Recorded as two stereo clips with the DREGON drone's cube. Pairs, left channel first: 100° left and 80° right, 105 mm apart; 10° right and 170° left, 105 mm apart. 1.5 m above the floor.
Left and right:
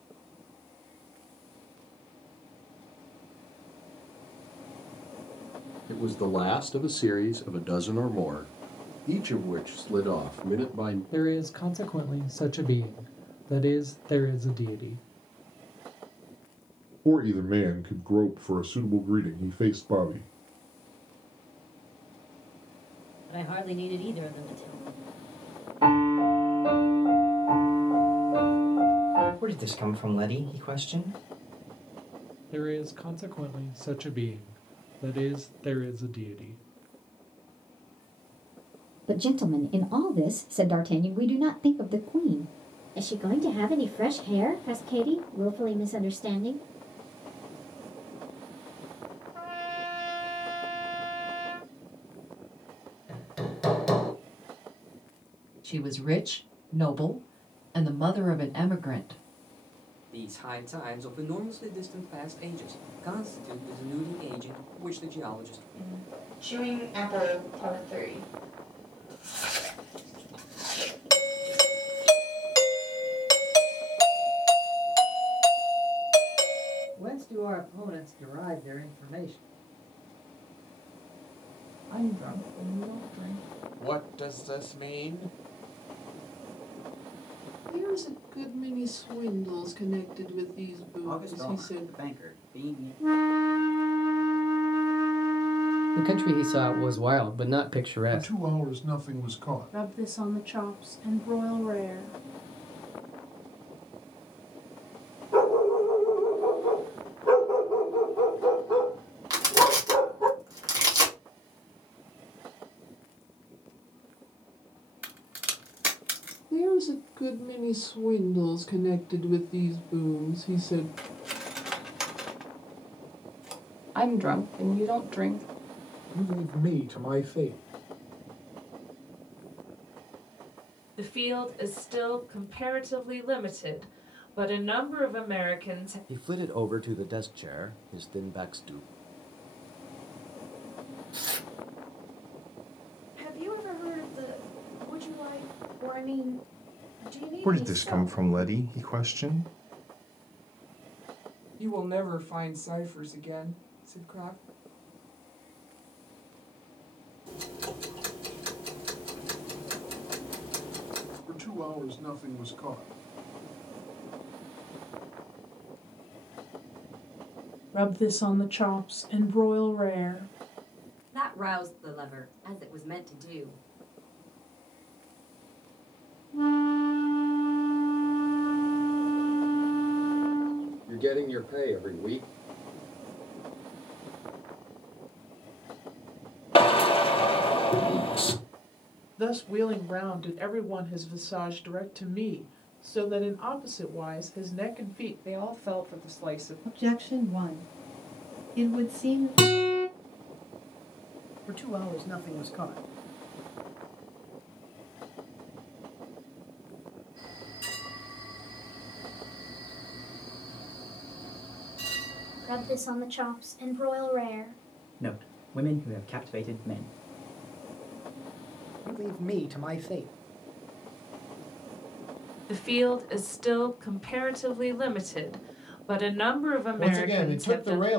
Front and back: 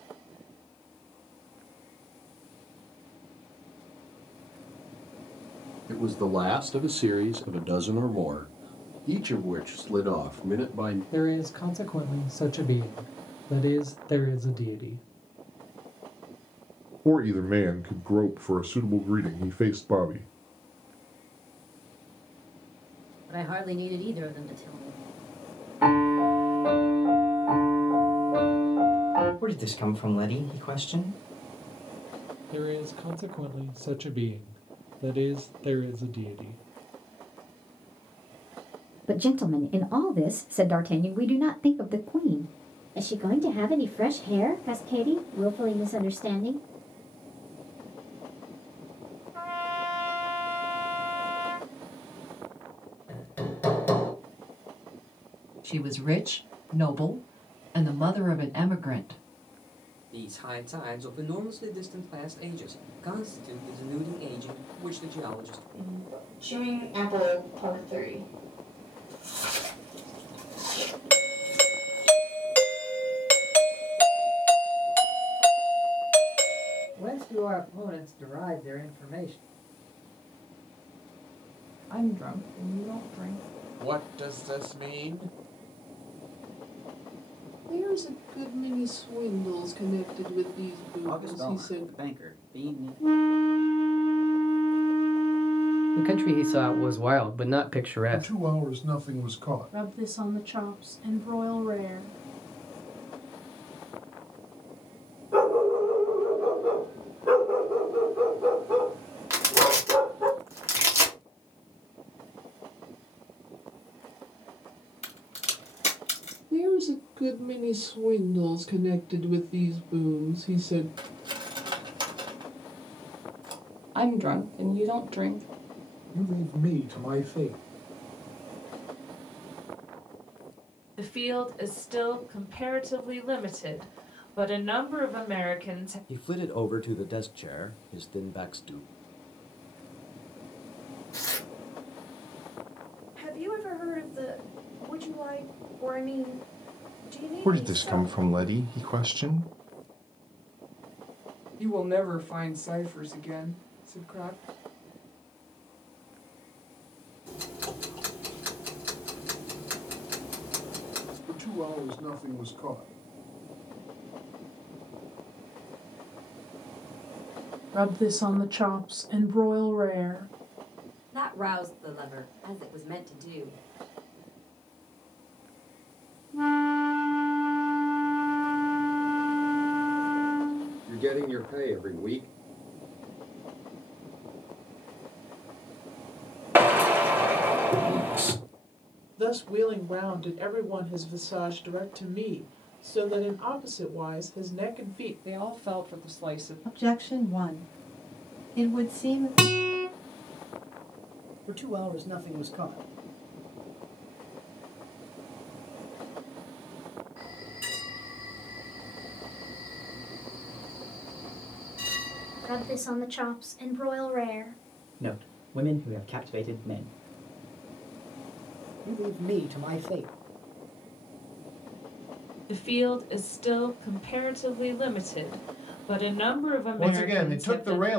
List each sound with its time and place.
5.9 s a man speaking: 115° left, 1.0 m; by 11.0 s 120° right, 2 m
11.1 s a man speaking: 45° left, 0.7 m
17.1 s a man speaking: 115° right, 0.5 m
23.3 s a woman speaking: 120° left, 1.0 m
25.8 s a piano: 115° right, 2.5 m
29.4 s a man speaking: 45° right, 1.2 m
32.5 s a man speaking: 160° right, 0.8 m
39.1 s a woman speaking: 115° right, 0.6 m
43.0 s a woman speaking: 120° right, 2 m
49.3 s a trumpet: 125° right, 3 m
53.1 s hammering: 15° left, 1.3 m
55.6 s a woman speaking: 125° right, 3 m
60.1 s a man speaking: 145° right, 1.7 m
65.8 s chewing: 160° right, 1.7 m
71.1 s a doorbell: 55° left, 0.8 m
77.0 s a man speaking: 85° right, 1.5 m
81.9 s a woman speaking: 110° right, 1.3 m
83.8 s a woman speaking: 135° left, 0.9 m
87.7 s a woman speaking: 140° right, 2.5 m
91.0 s a man speaking: 140° right, 1.4 m
93.0 s a flute: 20° right, 1.2 m
96.0 s a man speaking: 115° right, 0.6 m
98.1 s a man speaking: 140° right, 3 m
99.7 s a woman speaking: 150° right, 2.5 m
105.3 s a dog barking: 120° right, 3 m
109.3 s crushing: 130° right, 1.7 m
115.0 s a crack: 5° right, 1.5 m
116.5 s a woman speaking: 160° left, 0.9 m
121.0 s cutlery clinking: 165° right, 0.8 m
124.0 s a woman speaking: 160° right, 1.1 m
126.1 s a man speaking: 115° right, 2.5 m
131.0 s a woman speaking: 110° right, 2.5 m
136.1 s a man speaking: 35° right, 0.5 m
141.1 s tearing paper: 60° right, 1.0 m
143.2 s a woman speaking: 95° right, 2.0 m
147.4 s a man speaking: 140° right, 0.6 m
151.6 s a woman speaking: 110° right, 2 m
157.3 s ticking: 115° right, 2 m
161.3 s a man speaking: 145° right, 3 m
167.7 s a woman speaking: 120° left, 1.0 m
171.1 s a woman speaking: 135° right, 2.5 m
176.3 s a flute: 85° left, 1.6 m
180.9 s a man speaking: 120° right, 1.8 m
186.6 s a drill: 105° left, 0.8 m
189.2 s a woman speaking: 160° right, 1.5 m
195.2 s a woman speaking: 145° right, 1.3 m
196.7 s a woman speaking: 75° right, 1.6 m
199.4 s a guitar: 95° left, 1.6 m
201.5 s a man speaking: 175° left, 1.1 m
207.2 s a bell: 120° right, 3 m
212.5 s a woman speaking: 95° right, 1.8 m
215.0 s a man speaking: 170° right, 1.2 m
218.8 s a man speaking: 175° right, 0.8 m
222.5 s a woman speaking: 10° left, 1.0 m
226.8 s a man speaking: 65° left, 1.0 m